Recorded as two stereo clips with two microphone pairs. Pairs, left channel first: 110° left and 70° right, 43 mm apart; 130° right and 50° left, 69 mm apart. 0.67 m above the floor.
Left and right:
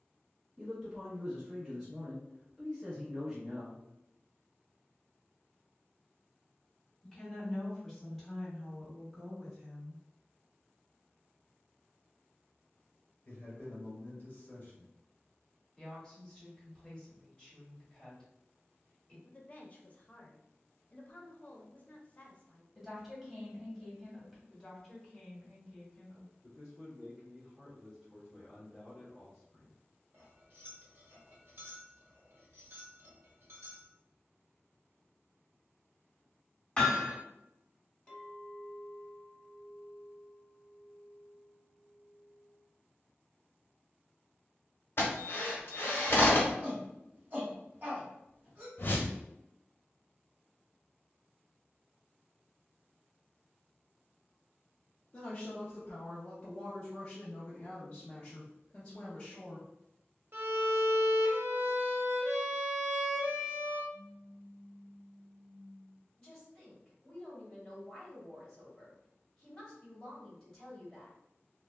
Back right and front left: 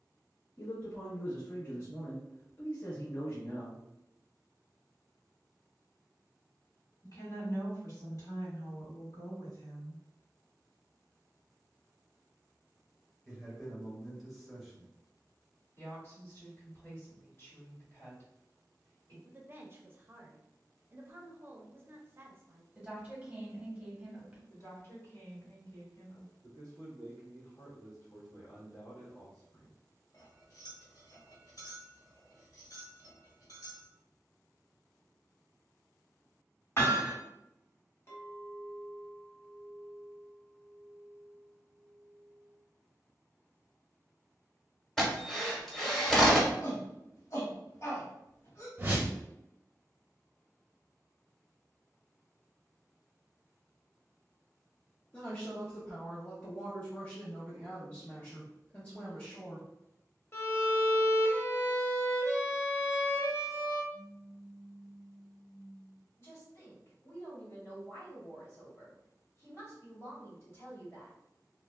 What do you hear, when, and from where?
0.6 s a man speaking: 160° right, 0.8 m
7.0 s a woman speaking: 160° right, 1.4 m
13.2 s a man speaking: 140° left, 1.3 m
15.8 s a woman speaking: 175° right, 1.6 m
19.2 s a woman speaking: 85° left, 0.6 m
22.8 s a woman speaking: 10° left, 1.1 m
24.5 s a woman speaking: 170° right, 1.5 m
26.4 s a man speaking: 155° right, 1.3 m
30.1 s cutlery clinking: 100° right, 1.1 m
36.8 s hammering: straight behind, 1.3 m
38.1 s a clink: straight behind, 1.3 m
45.0 s a drill: 150° left, 1.0 m
46.6 s a shout: 105° right, 1.6 m
48.8 s a whoosh: 105° left, 0.6 m
55.1 s a woman speaking: 170° left, 0.7 m
60.3 s a violin: 85° right, 0.6 m
63.9 s a pop: straight behind, 1.7 m
66.2 s a woman speaking: 175° right, 1.6 m